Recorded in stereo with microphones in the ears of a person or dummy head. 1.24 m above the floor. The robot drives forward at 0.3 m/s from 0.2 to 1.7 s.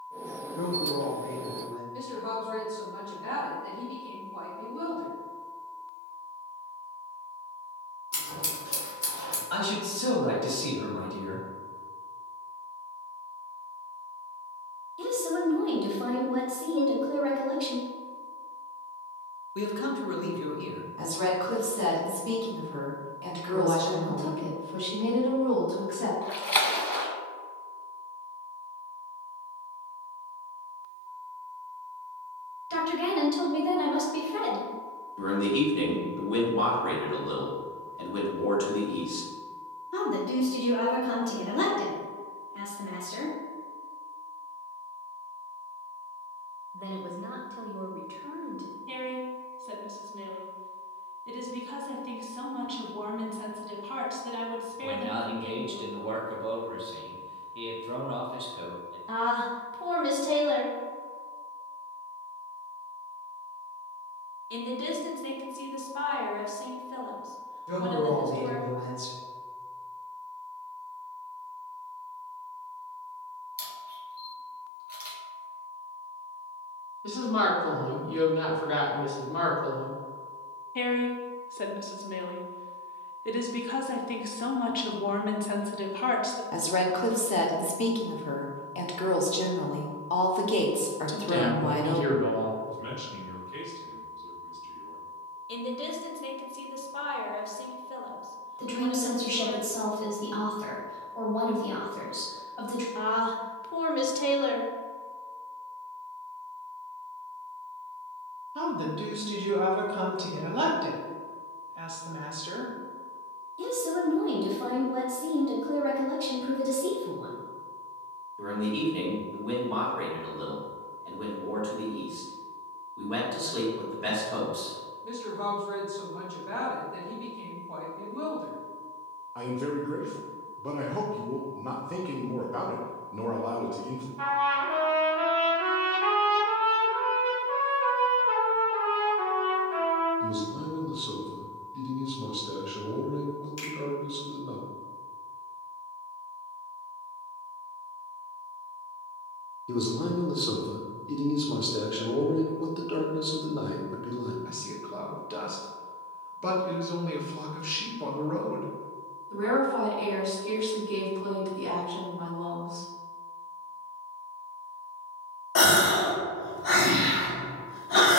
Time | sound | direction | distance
0.6 | a man speaking | 50° left (ahead or behind) | 0.5 m
1.9 | a woman speaking | 30° left (ahead or behind) | 2.0 m
8.1 | scissors | 60° left (ahead or behind) | 1.5 m
9.5 | a man speaking | 80° left | 1.5 m
15.0 | a woman speaking | 5° right (ahead or behind) | 1.3 m
16.8 | dishes clattering | 35° left (ahead or behind) | 0.7 m
19.6 | a man speaking | 80° left | 1.0 m
21.0 | a woman speaking | 20° right (ahead or behind) | 1.4 m
23.5 | a woman speaking | 60° left (ahead or behind) | 1.5 m
26.2 | a splash | 15° left (ahead or behind) | 0.7 m
32.7 | a woman speaking | 50° left (ahead or behind) | 1.8 m
35.2 | a man speaking | 75° left (ahead or behind) | 1.3 m
39.9 | a woman speaking | 65° left (ahead or behind) | 0.7 m
46.7 | a woman speaking | 15° right (ahead or behind) | 0.8 m
48.9 | a woman speaking | 5° left (ahead or behind) | 0.7 m
54.8 | a man speaking | 25° right (ahead or behind) | 0.5 m
59.1 | a woman speaking | 15° left (ahead or behind) | 0.8 m
64.5 | a woman speaking | 60° left (ahead or behind) | 1.1 m
67.7 | a man speaking | 60° left (ahead or behind) | 1.4 m
73.6 | a camera shutter | 15° left (ahead or behind) | 1.5 m
77.0 | a woman speaking | 70° left (ahead or behind) | 1.3 m
80.8 | a woman speaking | 40° left (ahead or behind) | 0.6 m
86.5 | a woman speaking | 30° left (ahead or behind) | 0.6 m
91.1 | a man speaking | 65° left (ahead or behind) | 1.0 m
92.7 | a man speaking | 40° left (ahead or behind) | 1.9 m
95.5 | a woman speaking | 30° left (ahead or behind) | 0.8 m
98.6 | a woman speaking | 15° left (ahead or behind) | 2.0 m
103.0 | a woman speaking | 50° left (ahead or behind) | 0.8 m
108.5 | a woman speaking | 25° right (ahead or behind) | 0.5 m
113.6 | a woman speaking | 15° right (ahead or behind) | 0.7 m
118.4 | a man speaking | 5° left (ahead or behind) | 1.4 m
125.0 | a woman speaking | 5° left (ahead or behind) | 1.3 m
129.3 | a man speaking | 5° right (ahead or behind) | 0.5 m
134.2 | a trumpet | 25° right (ahead or behind) | 0.8 m
140.2 | a man speaking | 5° left (ahead or behind) | 1.7 m
143.6 | a finger snap | 65° left (ahead or behind) | 1.6 m
149.7 | a man speaking | 25° left (ahead or behind) | 0.8 m
154.4 | a man speaking | 15° left (ahead or behind) | 1.4 m
159.3 | a woman speaking | 85° left | 1.5 m
165.6 | a gasp | 60° left (ahead or behind) | 0.8 m